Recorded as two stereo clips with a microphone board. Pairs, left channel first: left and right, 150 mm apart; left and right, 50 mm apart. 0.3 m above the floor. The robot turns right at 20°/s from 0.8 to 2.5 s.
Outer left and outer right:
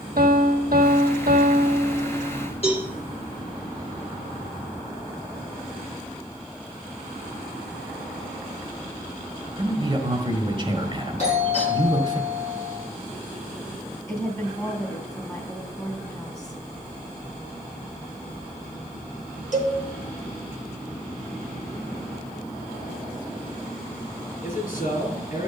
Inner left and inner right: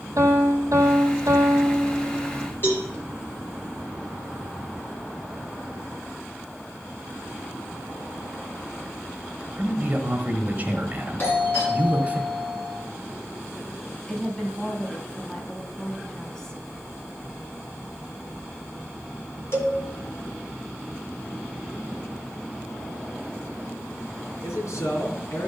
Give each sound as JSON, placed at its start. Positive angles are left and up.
{"t": 0.2, "sound": "a piano", "azimuth_deg": -100, "distance_m": 1.6}
{"t": 2.6, "sound": "a cowbell", "side_deg": 45, "distance_m": 3.5}
{"t": 9.6, "sound": "a man speaking", "side_deg": -30, "distance_m": 1.4}
{"t": 11.2, "sound": "a doorbell", "side_deg": 45, "distance_m": 5.0}
{"t": 14.1, "sound": "a woman speaking", "side_deg": 20, "distance_m": 2.5}
{"t": 19.5, "sound": "a cowbell", "side_deg": 55, "distance_m": 2.5}
{"t": 24.4, "sound": "a man speaking", "side_deg": 70, "distance_m": 3.5}